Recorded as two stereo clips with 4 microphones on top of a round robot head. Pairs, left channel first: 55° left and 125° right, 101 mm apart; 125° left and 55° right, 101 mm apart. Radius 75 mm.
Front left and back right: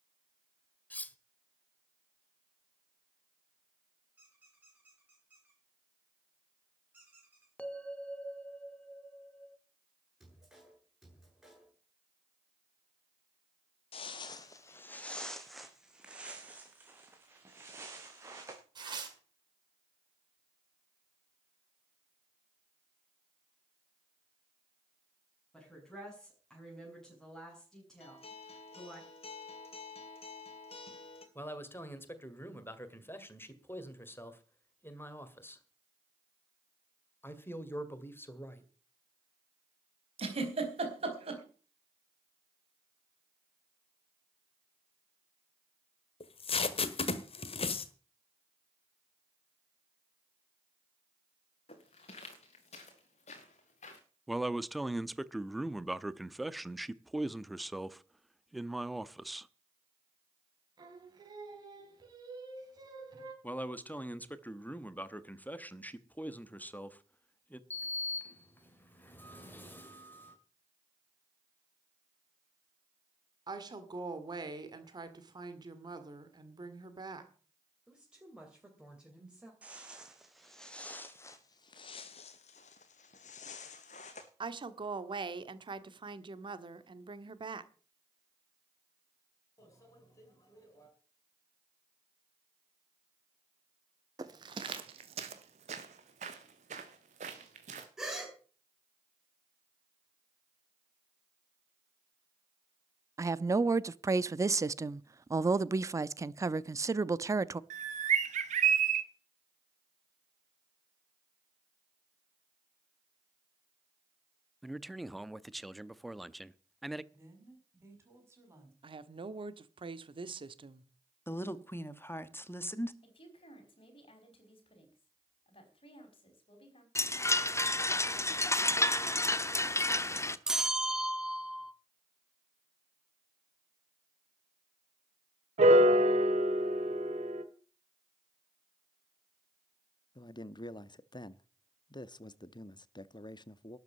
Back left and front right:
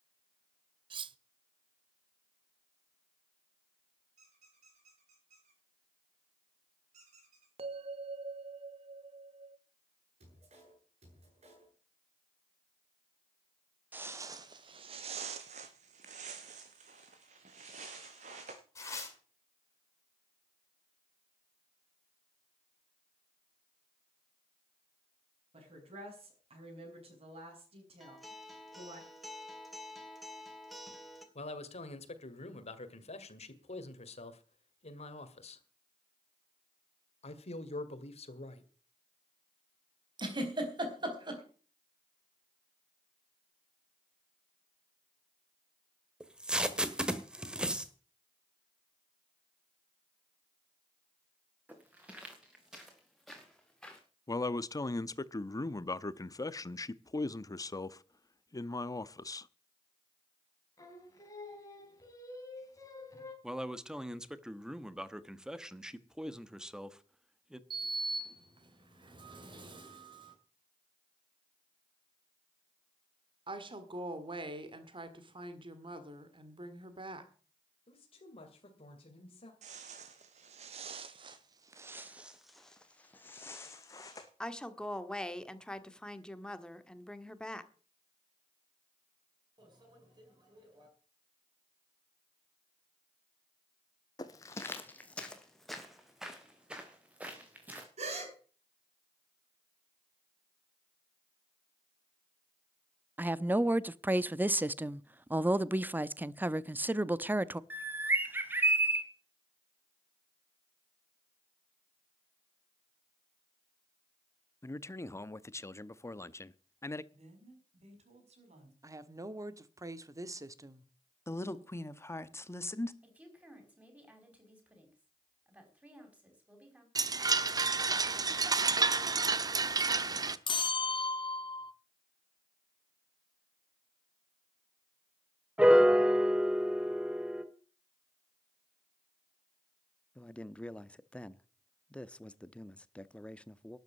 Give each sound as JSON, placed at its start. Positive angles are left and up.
{"t": 0.9, "sound": "cutlery clinking", "azimuth_deg": -20, "distance_m": 0.7}
{"t": 4.2, "sound": "a squeak", "azimuth_deg": -50, "distance_m": 6.5}
{"t": 7.6, "sound": "a bell", "azimuth_deg": -25, "distance_m": 1.1}
{"t": 10.2, "sound": "a man speaking", "azimuth_deg": -40, "distance_m": 8.0}
{"t": 13.9, "sound": "footsteps", "azimuth_deg": 20, "distance_m": 1.2}
{"t": 18.8, "sound": "tearing paper", "azimuth_deg": -170, "distance_m": 5.5}
{"t": 25.5, "sound": "a woman speaking", "azimuth_deg": -30, "distance_m": 6.0}
{"t": 28.0, "sound": "a guitar", "azimuth_deg": 35, "distance_m": 2.5}
{"t": 31.4, "sound": "a man speaking", "azimuth_deg": 125, "distance_m": 2.0}
{"t": 37.2, "sound": "a man speaking", "azimuth_deg": 125, "distance_m": 2.5}
{"t": 40.2, "sound": "a giggle", "azimuth_deg": -100, "distance_m": 4.0}
{"t": 46.2, "sound": "tape being pulled", "azimuth_deg": 25, "distance_m": 1.5}
{"t": 51.7, "sound": "footsteps", "azimuth_deg": 20, "distance_m": 3.5}
{"t": 54.3, "sound": "a man speaking", "azimuth_deg": 145, "distance_m": 0.7}
{"t": 60.8, "sound": "singing", "azimuth_deg": -175, "distance_m": 3.5}
{"t": 63.4, "sound": "a man speaking", "azimuth_deg": 15, "distance_m": 1.1}
{"t": 67.7, "sound": "a sliding door", "azimuth_deg": -15, "distance_m": 3.0}
{"t": 73.5, "sound": "a woman speaking", "azimuth_deg": -80, "distance_m": 2.0}
{"t": 77.9, "sound": "a woman speaking", "azimuth_deg": 155, "distance_m": 3.0}
{"t": 79.6, "sound": "footsteps", "azimuth_deg": -45, "distance_m": 2.0}
{"t": 84.4, "sound": "a woman speaking", "azimuth_deg": -155, "distance_m": 1.4}
{"t": 89.6, "sound": "a microwave", "azimuth_deg": -5, "distance_m": 6.5}
{"t": 94.2, "sound": "footsteps", "azimuth_deg": 180, "distance_m": 1.1}
{"t": 98.0, "sound": "a gasp", "azimuth_deg": -40, "distance_m": 8.0}
{"t": 103.2, "sound": "a woman speaking", "azimuth_deg": -110, "distance_m": 0.6}
{"t": 107.7, "sound": "a bird", "azimuth_deg": -125, "distance_m": 1.5}
{"t": 114.6, "sound": "a man speaking", "azimuth_deg": 145, "distance_m": 0.7}
{"t": 117.1, "sound": "a woman speaking", "azimuth_deg": -60, "distance_m": 6.0}
{"t": 118.8, "sound": "a woman speaking", "azimuth_deg": -105, "distance_m": 1.2}
{"t": 121.3, "sound": "a woman speaking", "azimuth_deg": 95, "distance_m": 1.2}
{"t": 123.0, "sound": "a woman speaking", "azimuth_deg": 20, "distance_m": 5.0}
{"t": 127.0, "sound": "a chime", "azimuth_deg": -5, "distance_m": 0.9}
{"t": 130.5, "sound": "a bell", "azimuth_deg": 150, "distance_m": 1.0}
{"t": 135.6, "sound": "a piano", "azimuth_deg": -135, "distance_m": 1.4}
{"t": 140.2, "sound": "a man speaking", "azimuth_deg": 50, "distance_m": 0.8}